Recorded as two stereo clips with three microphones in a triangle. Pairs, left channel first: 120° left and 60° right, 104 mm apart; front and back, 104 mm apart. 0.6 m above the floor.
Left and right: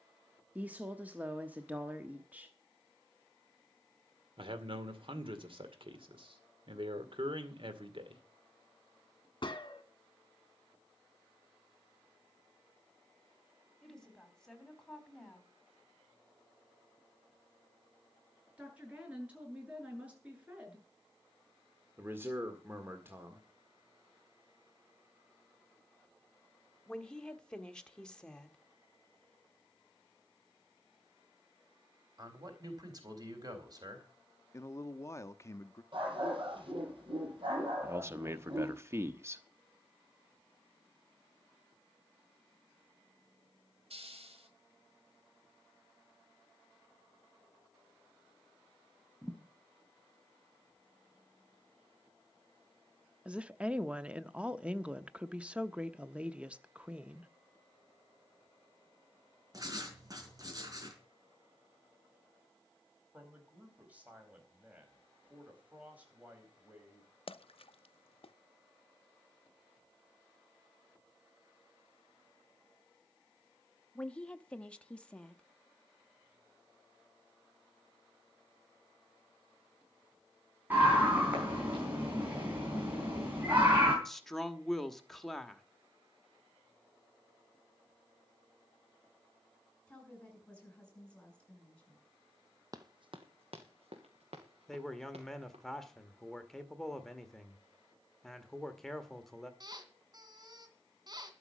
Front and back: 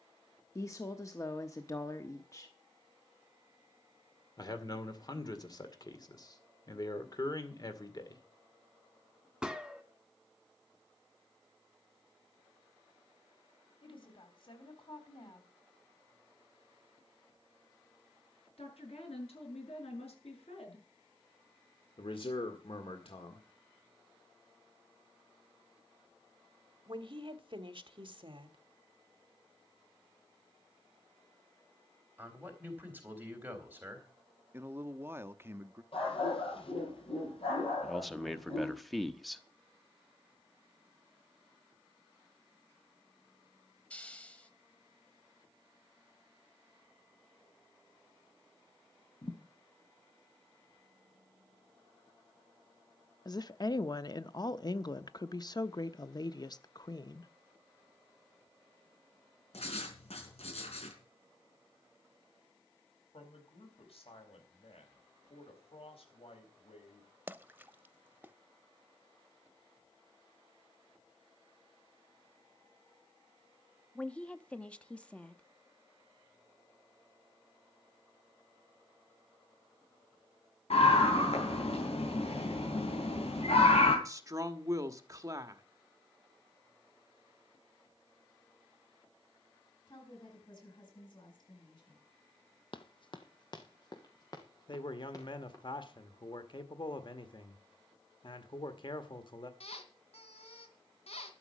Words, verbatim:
These sold as low as a dollar each. I have known of hundreds of such cases, and they are occurring every day. It is about seven o'clock now. Doctor Gannon told me then I must be fed. The reserve, murmured Tom. When he had finished, he said, "On what new principle do you go, sir?" In a little while came a gr- It also made for better fees. As if anyone in all England could be so great a lady as the Queen. From the group of silent men poured a frost-white wave. When he had finished, he said, strong wills clash. Tell her that it was her husband's last arrangement. They were young men of fashion who were capable of anything, and who were careful to let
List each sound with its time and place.
0.6 s a woman speaking: 5° right, 1.0 m
4.4 s a man speaking: 45° right, 2 m
9.4 s a gunshot: 100° left, 1.2 m
13.8 s a woman speaking: 35° left, 3.5 m
18.6 s a woman speaking: 20° left, 7 m
22.0 s a man speaking: 5° left, 1.8 m
26.9 s a woman speaking: 160° right, 1.4 m
32.2 s a man speaking: 110° right, 4 m
34.5 s a man speaking: 145° left, 0.6 m
35.9 s a dog barking: 25° right, 4.5 m
37.8 s a man speaking: 90° right, 0.9 m
43.9 s a hiss: 75° right, 1.6 m
49.2 s a thud: 20° left, 1.5 m
53.2 s a woman speaking: 10° left, 0.7 m
59.5 s writing: 5° right, 4 m
63.1 s a man speaking: 15° left, 4.5 m
67.3 s a splash: 110° left, 0.6 m
74.0 s a woman speaking: 60° left, 0.8 m
80.7 s a scream: 10° left, 4.5 m
84.0 s a woman speaking: 155° right, 1.2 m
89.9 s a woman speaking: 40° left, 6.5 m
92.7 s running footsteps: 15° right, 1.1 m; by 95.7 s 55° right, 5 m
94.7 s a man speaking: 35° left, 1.4 m
99.6 s a squeak: 10° right, 2 m